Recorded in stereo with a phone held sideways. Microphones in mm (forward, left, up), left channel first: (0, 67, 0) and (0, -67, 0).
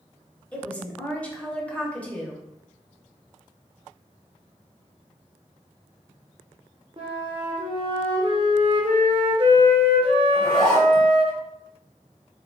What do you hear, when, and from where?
0.5 s a woman speaking: 10° left (ahead or behind), 0.8 m
7.0 s a flute: 40° right (ahead or behind), 0.8 m
10.3 s a zipper: 5° left (ahead or behind), 1.2 m